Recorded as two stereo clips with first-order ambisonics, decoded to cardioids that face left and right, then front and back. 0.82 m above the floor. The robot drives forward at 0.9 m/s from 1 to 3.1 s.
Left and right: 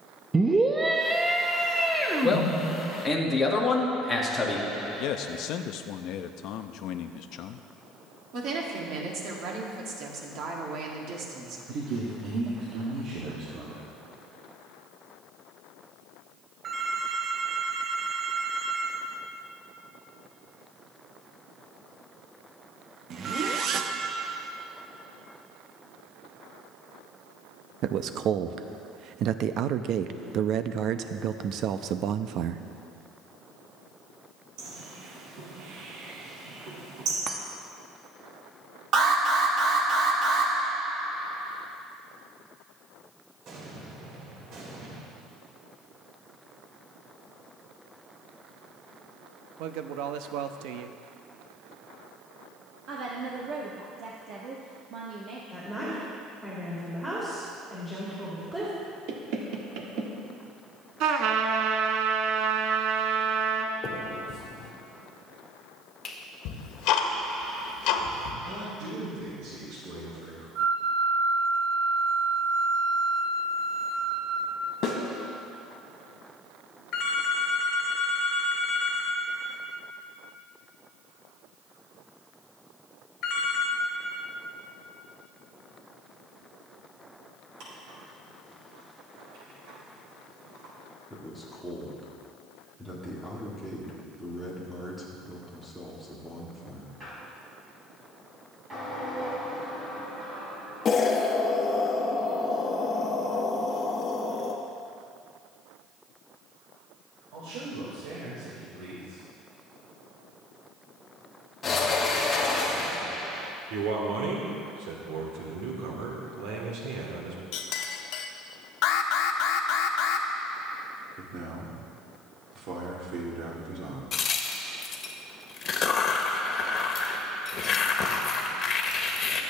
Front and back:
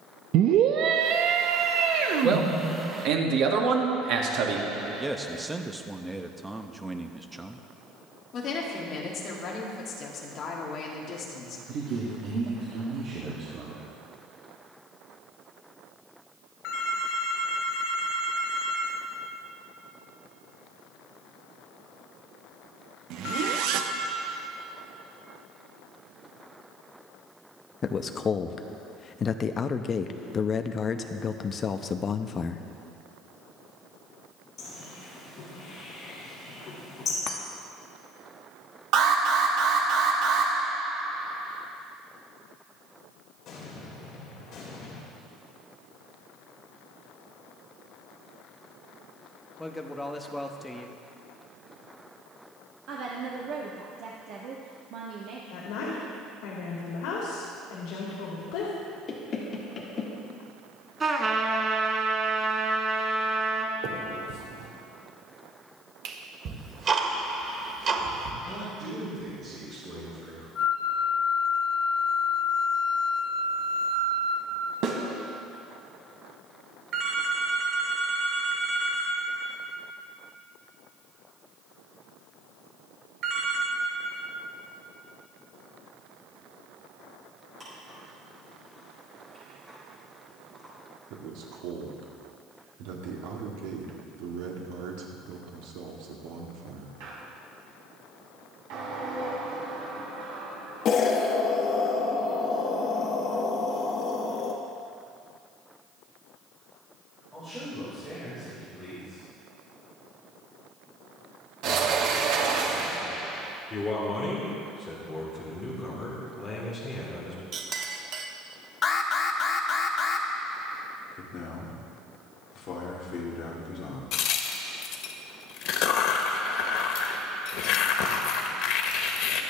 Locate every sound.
0.3 s a scream: 165° right, 0.7 m; by 2.4 s 175° right, 1.8 m
2.2 s a man speaking: 155° left, 1.2 m; by 4.7 s 170° left, 1.8 m
5.0 s a man speaking: 95° left, 0.6 m
8.3 s a woman speaking: 55° right, 2 m
11.7 s a man speaking: 130° right, 1.9 m
16.6 s a phone ringing: 30° right, 3.5 m
23.1 s a zipper: 145° right, 0.6 m
27.8 s a man speaking: 60° right, 0.5 m
34.6 s a bird: 65° right, 3.5 m
37.3 s a chime: 40° right, 0.9 m
38.9 s an alarm: 145° right, 2 m
43.5 s an explosion: 45° right, 3 m
49.6 s a man speaking: 85° right, 0.7 m
52.9 s a woman speaking: 140° right, 1.1 m
55.5 s a woman speaking: 10° right, 2.5 m
59.1 s knocking: 65° right, 1.6 m
61.0 s a trumpet: 110° right, 1.2 m
63.8 s a finger snap: 155° left, 1.8 m
66.5 s ticking: 120° left, 1.6 m
68.4 s a man speaking: 120° right, 4.5 m
70.5 s a flute: 55° right, 4.5 m
74.8 s a snare drum: 145° left, 1.8 m
76.9 s a phone ringing: 135° left, 2.5 m
87.6 s ticking: 105° right, 5.5 m
91.1 s a man speaking: straight behind, 2.5 m
97.0 s a squeak: 165° right, 5.5 m
100.8 s an explosion: 35° left, 1.4 m
107.3 s a man speaking: 90° right, 4 m
111.6 s a sliding door: 155° left, 1.8 m
113.7 s a man speaking: 75° right, 2 m
117.5 s a clink: 125° left, 1.0 m
118.8 s an alarm: 65° left, 0.9 m
121.2 s a man speaking: 55° right, 2.5 m
124.1 s a crack: 30° left, 1.1 m